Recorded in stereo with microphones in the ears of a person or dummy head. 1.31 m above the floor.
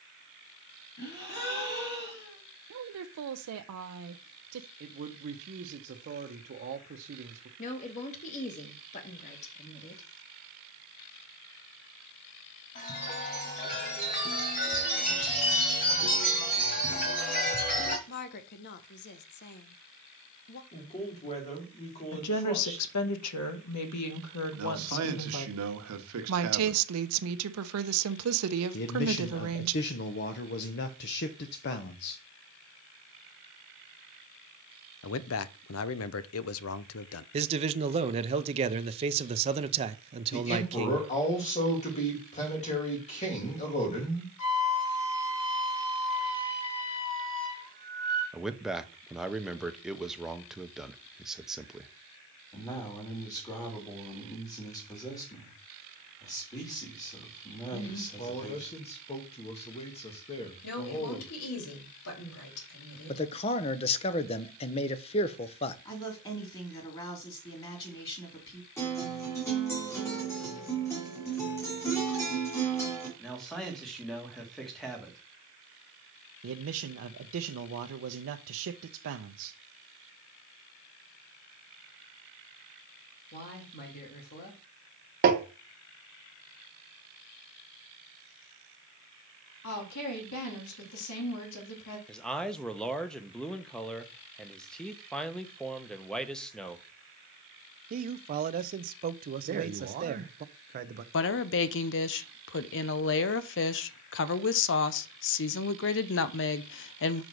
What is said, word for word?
Wonderful, say I. Def- it would refuse its authority to all proceedings. No, it won't be easy, Button-Bright admitted. Margaret could not resist saying, in cold weather, we call a generous frost. Expenditure may be incurred now, once. Scientists, you know, have fixed My habits. Taste leads me to prefer the simplicity of the primitive arrangements. Additional water was enough to shift its balance. I went back when I remembered it was wrong to have done. His division alone had held together in the face of the southern attack until the Night King. The Emperor, also to be planetary king of Odin. I went back when I remembered it was wrong to have done it, he said simply. And now an indescribable uneasiness possessed me. A species of nervous hesitation. While Ursula spoke to us awaits us there. No, it won't be easy, Button-Bright admitted. But the coroner discovered them and made a fearful fuss. I love anything that arouses the imagination of a people. Now scientists, you know, have fixed habits. The admission of additional water was enough to shift its balance. Why, my dear Ursula? All carried banners with the same words of the president. His eyes were large and blue in color, and his teeth finely formed and white as snow. He who followed us and spoke to us awaits us there, cried the bucket. Butter a baking dish, put in a layer of fish, cover with sauce, season with grated nutmeg, and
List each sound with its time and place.
1.0 s a gasp: 50° left (ahead or behind), 3.5 m
2.7 s a woman speaking: 90° right, 0.7 m
4.8 s a man speaking: 50° right (ahead or behind), 0.9 m
7.6 s a woman speaking: 40° left (ahead or behind), 1.7 m
12.8 s a chime: 30° left (ahead or behind), 1.3 m
18.1 s a woman speaking: 50° left (ahead or behind), 0.8 m
20.7 s a woman speaking: 30° left (ahead or behind), 2.5 m
22.1 s a woman speaking: 85° left, 1.2 m
24.5 s a man speaking: 80° right, 1.4 m
26.3 s a woman speaking: 80° right, 0.9 m
28.7 s a man speaking: 55° left (ahead or behind), 0.7 m
35.0 s a man speaking: 65° left (ahead or behind), 0.6 m
37.3 s a man speaking: 30° right (ahead or behind), 0.7 m
40.3 s a man speaking: 35° left (ahead or behind), 2.5 m
44.4 s a flute: 65° left (ahead or behind), 4 m
48.3 s a man speaking: centre (ahead or behind), 0.8 m
52.5 s a man speaking: 15° left (ahead or behind), 3.5 m
57.7 s a man speaking: 30° left (ahead or behind), 1.6 m
60.6 s a woman speaking: 80° left, 3 m
63.1 s a man speaking: 30° left (ahead or behind), 0.7 m
65.8 s a woman speaking: 25° left (ahead or behind), 2.5 m
68.8 s a guitar: 15° left (ahead or behind), 2.5 m
73.2 s a man speaking: 5° left (ahead or behind), 1.9 m
76.4 s a man speaking: 70° right (ahead or behind), 0.7 m
83.3 s a man speaking: 50° left (ahead or behind), 1.9 m
85.2 s tapping: 45° right (ahead or behind), 1.0 m
89.6 s a woman speaking: 80° left, 2.5 m
92.1 s a man speaking: 5° left (ahead or behind), 0.8 m
97.9 s a man speaking: 40° right (ahead or behind), 0.5 m
99.5 s a man speaking: 45° right (ahead or behind), 0.7 m
101.1 s a woman speaking: 55° left (ahead or behind), 0.6 m